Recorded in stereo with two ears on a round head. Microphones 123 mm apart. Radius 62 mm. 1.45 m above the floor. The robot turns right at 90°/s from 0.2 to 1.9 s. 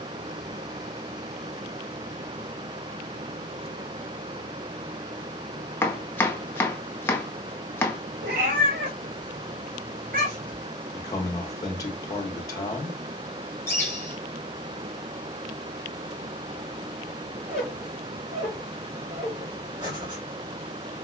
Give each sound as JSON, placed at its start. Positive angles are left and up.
{"t": 5.8, "sound": "chopping", "side_deg": 15, "distance_m": 0.6}
{"t": 8.2, "sound": "a cat meowing", "side_deg": -70, "distance_m": 1.7}
{"t": 10.9, "sound": "a man speaking", "side_deg": 25, "distance_m": 1.0}
{"t": 13.7, "sound": "a bird", "side_deg": 20, "distance_m": 1.4}
{"t": 17.4, "sound": "a squeak", "side_deg": 5, "distance_m": 2.5}
{"t": 19.8, "sound": "breathing", "side_deg": -30, "distance_m": 2.5}